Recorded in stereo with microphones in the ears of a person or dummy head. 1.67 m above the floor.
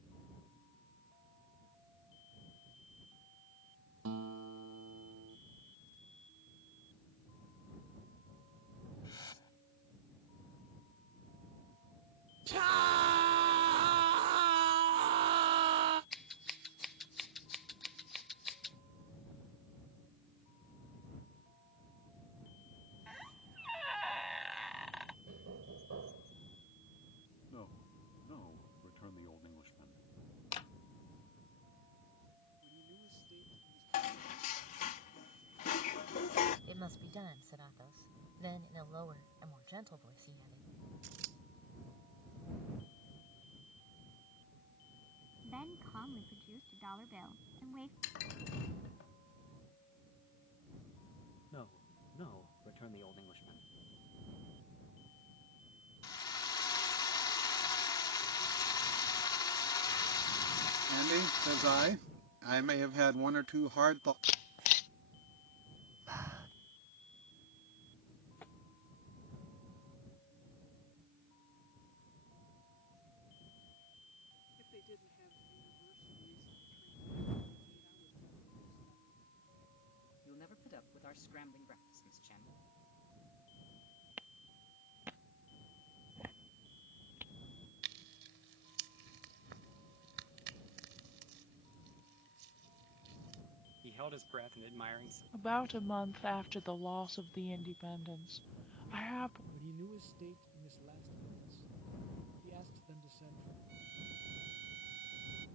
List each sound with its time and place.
4.0 s a guitar: 80° right
9.0 s a whoosh: 30° left (ahead or behind)
12.5 s a scream: 20° right (ahead or behind)
16.1 s scissors: centre (ahead or behind)
23.1 s a squeak: 5° left (ahead or behind)
25.3 s knocking: 75° right (ahead or behind)
27.5 s a man speaking: 35° left (ahead or behind)
30.5 s a clap: 30° left (ahead or behind)
32.6 s a man speaking: 80° right
33.9 s dishes clattering: 45° left (ahead or behind)
36.7 s a woman speaking: 20° right (ahead or behind)
41.0 s scissors: 55° right (ahead or behind)
45.4 s a woman speaking: centre (ahead or behind)
48.0 s dishes clattering: 70° left (ahead or behind)
51.5 s a man speaking: 35° left (ahead or behind)
56.0 s a drill: 25° left (ahead or behind)
60.9 s a man speaking: 70° right (ahead or behind)
64.2 s a camera shutter: 45° left (ahead or behind)
66.1 s breathing: 10° right (ahead or behind)
68.4 s tapping: 10° left (ahead or behind)
74.6 s a woman speaking: 55° left (ahead or behind)
80.2 s a man speaking: 50° left (ahead or behind)
84.2 s a clap: 5° right (ahead or behind)
87.8 s tearing paper: 65° right (ahead or behind)
93.8 s a man speaking: 30° right (ahead or behind)
95.3 s a woman speaking: 10° left (ahead or behind)
99.5 s a man speaking: 45° right (ahead or behind)
103.7 s a violin: 65° right (ahead or behind)